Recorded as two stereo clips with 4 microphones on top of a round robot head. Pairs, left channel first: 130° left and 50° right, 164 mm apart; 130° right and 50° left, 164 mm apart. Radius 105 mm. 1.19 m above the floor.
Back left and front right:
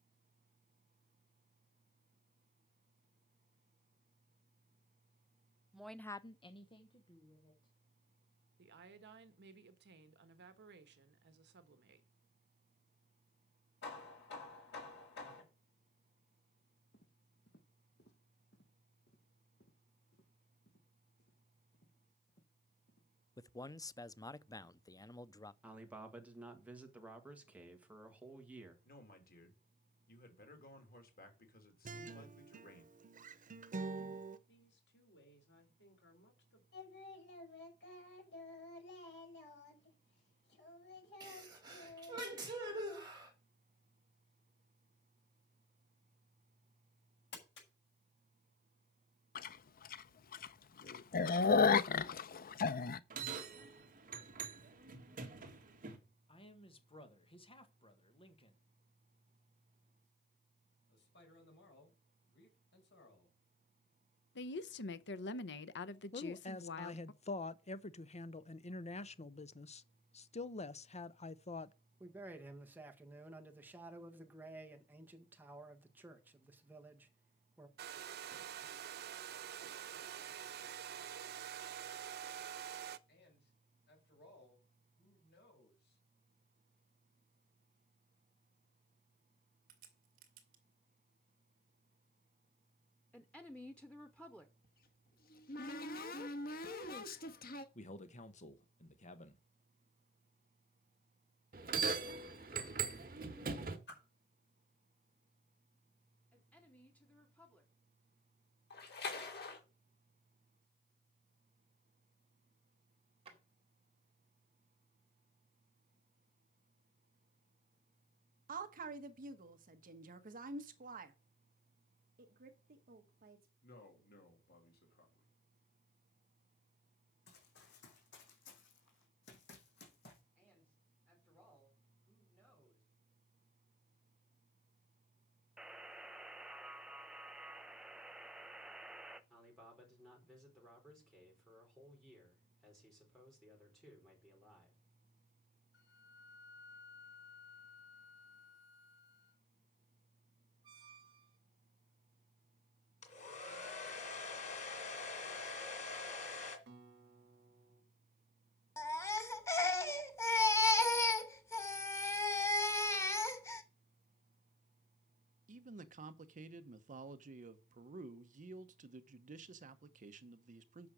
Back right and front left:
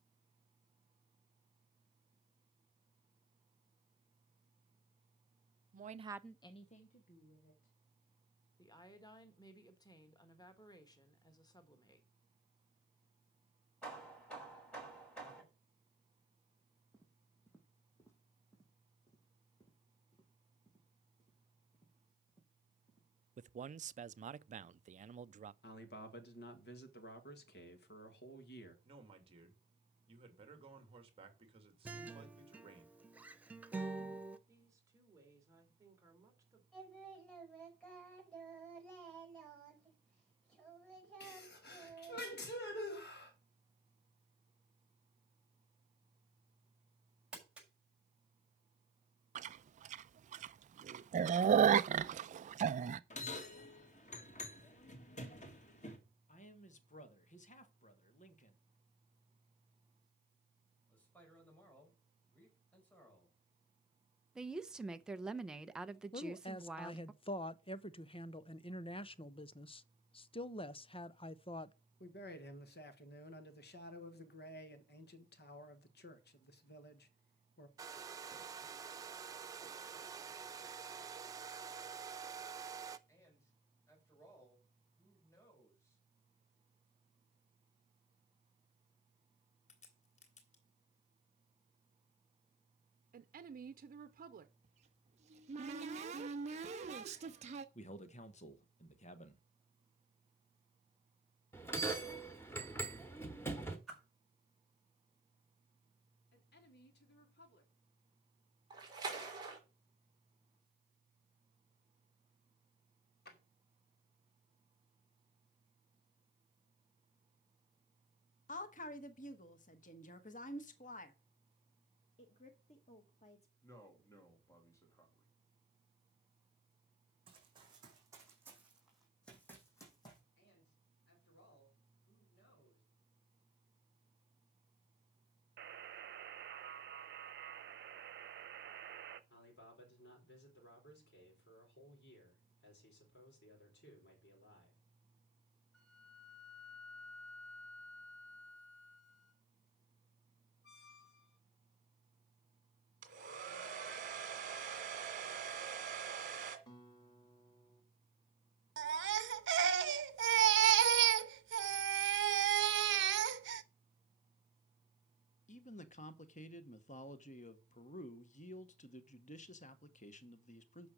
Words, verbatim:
Moyne hadn't anything to do with it. The iodine may be obtained on evaporation as a sublimate. With one spasmodic bound, the animal dropped. Ali Baba did not visit the robber's cave for a whole year. No, my dear. You had better go on horseback because it seems likely to rain. These two ways, I think, are much the... brother, his half-brother, Lincoln. A spider on the morrow, grief and sorrow. They used to make their lemonade out of the Little juice and wild... as I had thought ever to handle an international business, still less had I thought... We buried him this afternoon under the shadow of the gray and ancient tower of the church of this village, where... And, after all, who knows? An enemy to the Republic. We held a council in the cabin. An enemy to the Republic. I'll carry the bugle, said Ginger, because I'm squire. It gripped the oak by its... No, no, Bobby said Howard. And, after all, who knows? Ali Baba did not visit the robber's cave for a whole year, as he supposed the other two might be alive. Even the complicated mythology of Peru yields to the judicious application of these principles.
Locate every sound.
5.7 s a woman speaking: 35° left, 0.8 m; by 7.7 s 165° right, 2.5 m
8.6 s a woman speaking: 65° right, 1.3 m
13.8 s hammering: 145° left, 6.5 m
16.9 s footsteps: 150° left, 2 m; by 23.1 s 165° left, 5 m
23.4 s a man speaking: 70° left, 0.6 m
25.6 s a man speaking: 130° right, 2 m
28.9 s a man speaking: 105° left, 2.5 m
31.9 s a guitar: 30° right, 1.0 m
34.5 s a woman speaking: 120° left, 3.5 m
36.7 s singing: 145° left, 6 m
41.2 s a sneeze: 120° right, 3.5 m
47.3 s crumpling: 130° left, 6 m
49.4 s chewing: 95° left, 0.5 m
53.1 s a bell: 85° right, 1.8 m
56.3 s a man speaking: 175° right, 1.8 m
60.9 s a man speaking: 145° left, 5.5 m
64.3 s a woman speaking: 135° left, 0.8 m
66.1 s a woman speaking: 175° left, 0.7 m
72.0 s a man speaking: 125° right, 1.7 m
77.8 s a hair dryer: 20° right, 0.6 m
83.1 s a man speaking: 155° left, 5.5 m
89.7 s a crack: 85° right, 2.5 m
93.1 s a woman speaking: 50° left, 0.8 m
94.6 s a cupboard door: 100° left, 0.8 m
97.8 s a man speaking: straight behind, 0.9 m
101.5 s a bell: 60° right, 1.0 m
103.9 s a whoosh: 140° left, 6 m
106.3 s a woman speaking: 145° right, 3.5 m
108.7 s a splash: 115° left, 5 m
113.2 s a drawer: 105° right, 2.5 m
118.5 s a woman speaking: 90° right, 1.1 m
122.2 s a woman speaking: 80° right, 1.3 m
123.6 s a man speaking: 155° left, 2.5 m
127.3 s running footsteps: 105° left, 4.5 m; by 130.2 s 165° left, 4 m
130.3 s a man speaking: 135° right, 4.5 m
135.6 s a buzzer: 40° left, 0.8 m
139.3 s a man speaking: 140° right, 4.5 m
145.7 s a flute: 145° left, 6.5 m
150.6 s a squeak: 110° right, 1.3 m
153.0 s a hair dryer: 90° left, 1.8 m
156.7 s a guitar: 65° right, 1.7 m
158.8 s a baby crying: 55° left, 0.8 m
165.5 s a man speaking: 90° right, 1.0 m